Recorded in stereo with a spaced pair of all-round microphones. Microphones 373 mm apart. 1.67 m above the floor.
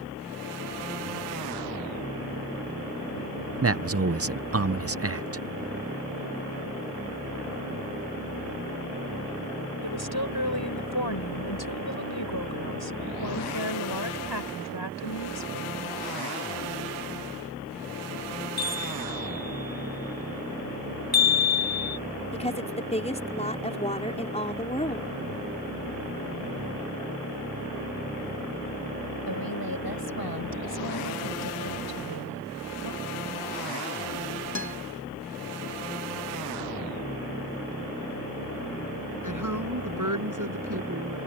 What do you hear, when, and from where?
3.6 s a man speaking: 35° right (ahead or behind)
9.8 s a woman speaking: 75° left (ahead or behind)
18.6 s a chime: 65° left (ahead or behind)
22.3 s a woman speaking: 15° left (ahead or behind)
29.3 s a woman speaking: 65° left (ahead or behind)
34.5 s a guitar: 45° left (ahead or behind)
39.2 s a woman speaking: 50° right (ahead or behind)